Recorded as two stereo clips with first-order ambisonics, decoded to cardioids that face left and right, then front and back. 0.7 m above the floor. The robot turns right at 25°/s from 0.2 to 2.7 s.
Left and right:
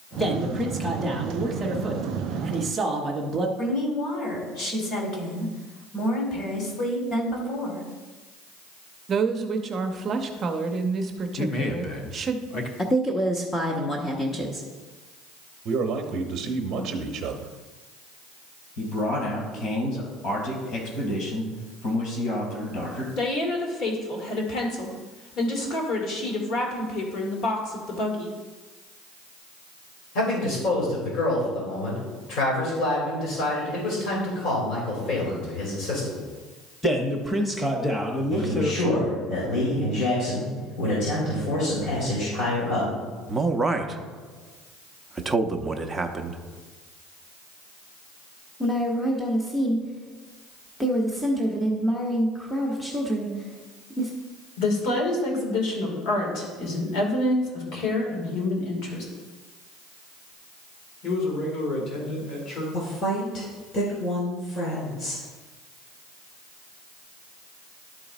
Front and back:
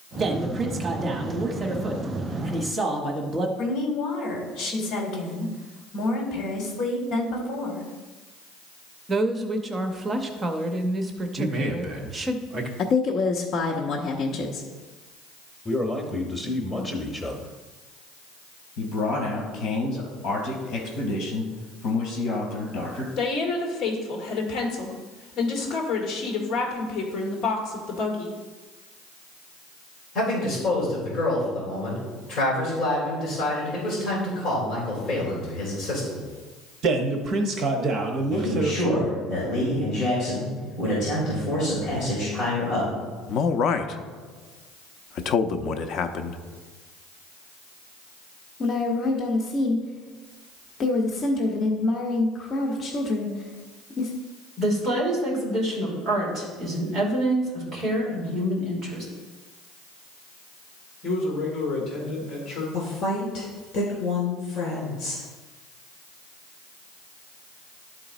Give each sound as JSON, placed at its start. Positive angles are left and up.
{"t": 0.2, "sound": "a man speaking", "azimuth_deg": 160, "distance_m": 1.0}
{"t": 3.6, "sound": "a woman speaking", "azimuth_deg": 45, "distance_m": 2.5}
{"t": 9.1, "sound": "a woman speaking", "azimuth_deg": -125, "distance_m": 0.6}
{"t": 11.4, "sound": "a man speaking", "azimuth_deg": 125, "distance_m": 1.1}
{"t": 12.8, "sound": "a woman speaking", "azimuth_deg": 30, "distance_m": 0.7}
{"t": 15.7, "sound": "a man speaking", "azimuth_deg": -75, "distance_m": 0.8}
{"t": 18.8, "sound": "a man speaking", "azimuth_deg": 40, "distance_m": 3.5}
{"t": 23.2, "sound": "a woman speaking", "azimuth_deg": 55, "distance_m": 1.9}
{"t": 30.1, "sound": "a man speaking", "azimuth_deg": 65, "distance_m": 3.5}
{"t": 36.8, "sound": "a man speaking", "azimuth_deg": 165, "distance_m": 1.1}
{"t": 38.3, "sound": "a man speaking", "azimuth_deg": 70, "distance_m": 4.0}
{"t": 43.3, "sound": "a man speaking", "azimuth_deg": -15, "distance_m": 0.5}
{"t": 48.6, "sound": "a woman speaking", "azimuth_deg": 5, "distance_m": 0.9}
{"t": 54.6, "sound": "a woman speaking", "azimuth_deg": 105, "distance_m": 3.0}
{"t": 61.0, "sound": "a man speaking", "azimuth_deg": 50, "distance_m": 1.7}
{"t": 62.7, "sound": "a woman speaking", "azimuth_deg": 40, "distance_m": 3.5}